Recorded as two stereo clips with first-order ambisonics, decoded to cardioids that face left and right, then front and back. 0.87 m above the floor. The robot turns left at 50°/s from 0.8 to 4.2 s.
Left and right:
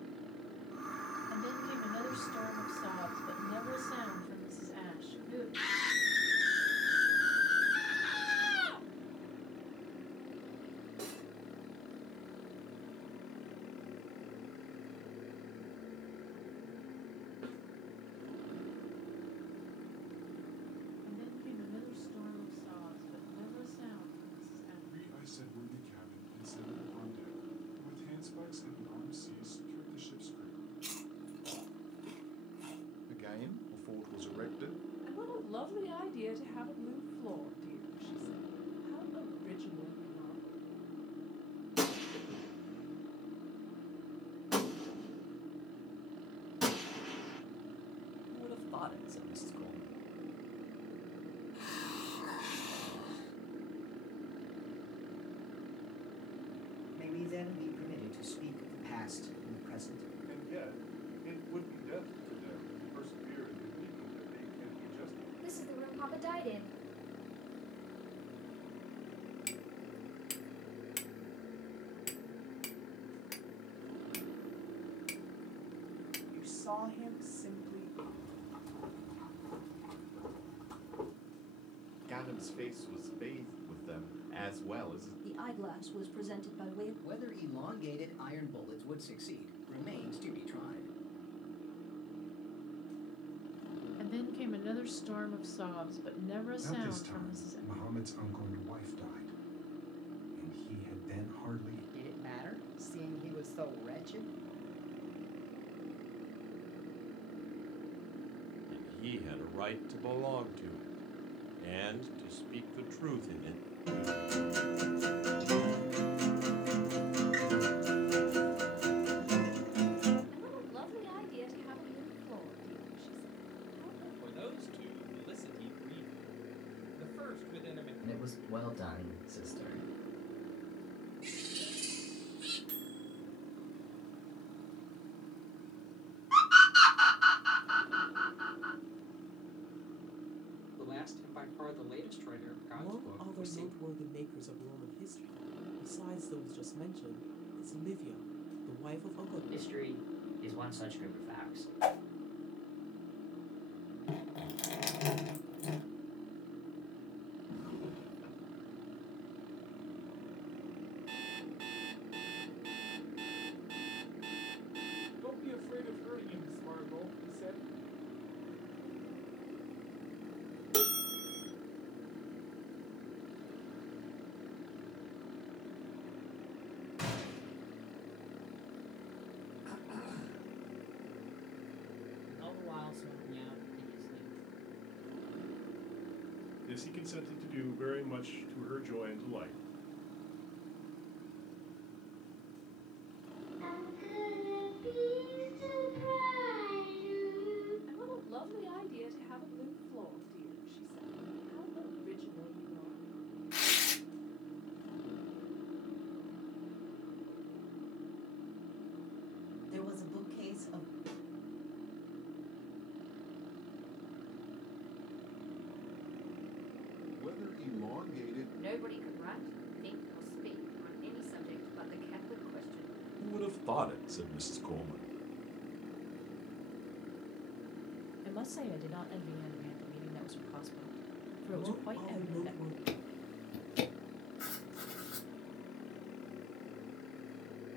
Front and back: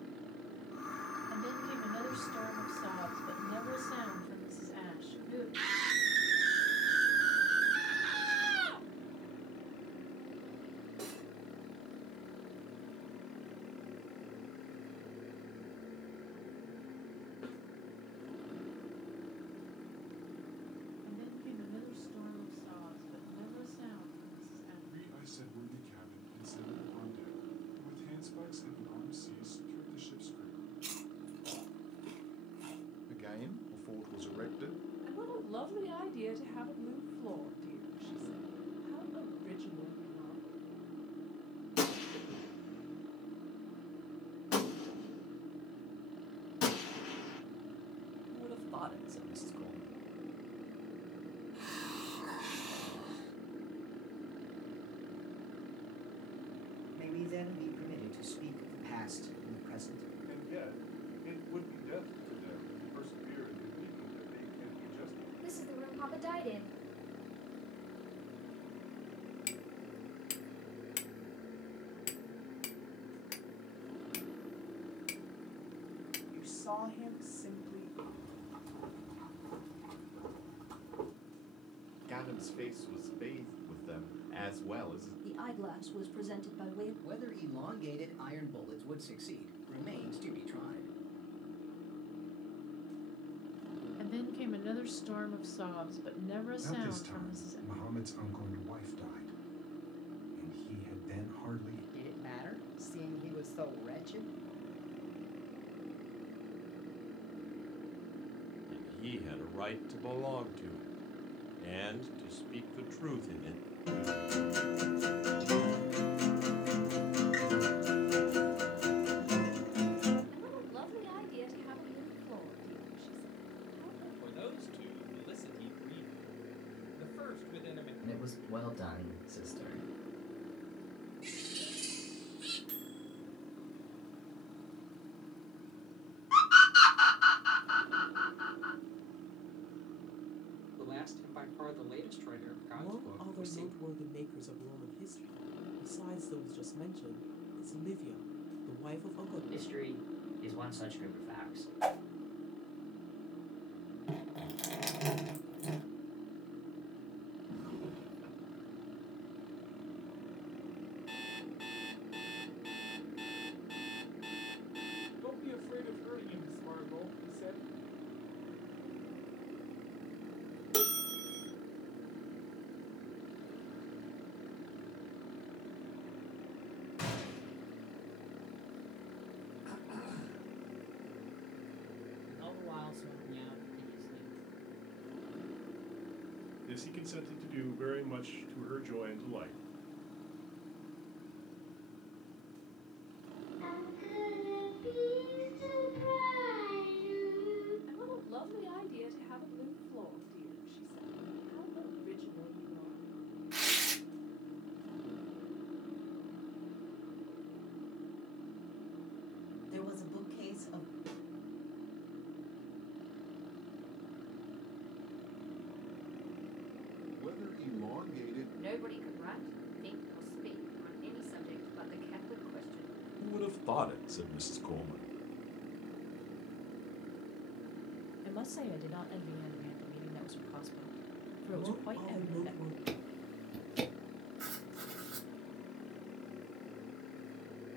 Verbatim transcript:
And then came another storm of sobs, but never a sound from Missus Ashe, who... And what a lovely idea to have a blue floor, dear, she said. How original you are. Who would have thought it, said Missus Coleman. May we then be permitted to speak of the past and the present? And yet, it would be death to them to persevere in the believing that they can be justified. This is the room Papa died in. You saw him simply... Gavin's face was bathed with them, as well as... The eyeglass was presented by way of... Whether elongated iron bullets would succeed remains to be tried. And then came another storm of sobs, but never a sound from Missus Ashe. At this time, Muhammad's uncle and wife died, and he had then hardly... Did it matter, seeing he was so wretched? And he had a right to belong to it, and to speak the truth in it. Well done, sister. The last and by far the latest writer of God's Among book other noteworthy makers of Roman history, besides those just mentioned, is Livia, the wife of Uncle. History is one such group of facts. This he consented to do very much to her joy and delight. And what a lovely idea to have a blue floor, dear, she said. How original you are. There was a bookcase of elongated. Nobody could write, think, or speak on any subject but the Catholic question. Who would have thought it, said Missus Coleman. I must say I did not envy Henry at the meeting that was in Prospect, for it was quite evident that...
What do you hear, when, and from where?
1.3 s a woman speaking: 115° left, 2 m; by 5.4 s 30° right, 2 m
5.5 s a scream: 155° left, 0.6 m
11.0 s cutlery clinking: 120° right, 1.3 m
17.4 s a snare drum: 60° right, 0.8 m
21.1 s a woman speaking: 175° right, 1.0 m
24.9 s a man speaking: 155° right, 1.4 m
30.8 s chewing: 165° right, 1.2 m
33.1 s a man speaking: 105° right, 0.6 m
35.0 s a woman speaking: 125° left, 0.8 m
41.8 s a gunshot: 5° right, 1.5 m
48.3 s a man speaking: 115° left, 0.8 m
51.5 s a hiss: 110° left, 1.1 m
57.0 s a man speaking: 170° left, 1.4 m
60.3 s a man speaking: 30° right, 1.4 m
65.4 s a woman speaking: 115° right, 0.9 m
69.5 s hammering: 15° left, 0.5 m
76.3 s a woman speaking: 45° right, 1.2 m
78.0 s breathing: 170° left, 1.5 m
82.1 s a man speaking: 55° right, 0.8 m
85.2 s a woman speaking: 120° right, 0.7 m
87.0 s a man speaking: 125° left, 0.8 m
94.0 s a woman speaking: 30° left, 0.5 m
96.6 s a man speaking: 135° right, 1.7 m
101.9 s a woman speaking: 45° right, 0.7 m
108.7 s a man speaking: 85° right, 0.5 m
113.9 s a guitar: 45° right, 1.3 m
120.3 s a woman speaking: 150° right, 0.7 m
124.2 s a man speaking: 25° right, 0.8 m
128.0 s a man speaking: 45° left, 1.2 m
131.2 s a bird: 110° right, 1.4 m
132.7 s a microwave: 120° right, 0.9 m
136.3 s a scream: 5° right, 1.2 m
140.8 s a man speaking: 160° left, 1.4 m
142.8 s a woman speaking: 70° right, 0.5 m
149.5 s a man speaking: 110° right, 1.6 m
151.8 s a whoosh: 95° left, 0.5 m
154.1 s dripping: 90° left, 1.1 m
157.5 s a drawer: 125° left, 1.0 m
161.1 s an alarm clock: 85° right, 0.8 m
165.2 s a man speaking: 25° right, 1.7 m
170.7 s a bell: 120° right, 0.5 m
177.0 s a gunshot: 10° left, 2.0 m
179.7 s throat clearing: 30° left, 2.5 m
182.3 s a man speaking: 155° right, 1.2 m
186.7 s a man speaking: 160° left, 0.7 m
193.6 s singing: 35° right, 2 m
197.9 s a woman speaking: 15° left, 1.5 m
203.5 s tearing paper: 105° left, 0.8 m
209.7 s a woman speaking: 10° right, 1.9 m
211.1 s a snare drum: 125° right, 0.9 m
217.2 s a man speaking: 165° left, 1.1 m
218.6 s a woman speaking: 125° right, 1.4 m
223.2 s a man speaking: 15° right, 0.6 m
228.2 s a woman speaking: 25° left, 0.6 m
231.5 s a woman speaking: straight behind, 1.4 m
232.9 s ticking: 110° left, 0.5 m
234.4 s writing: 125° left, 1.3 m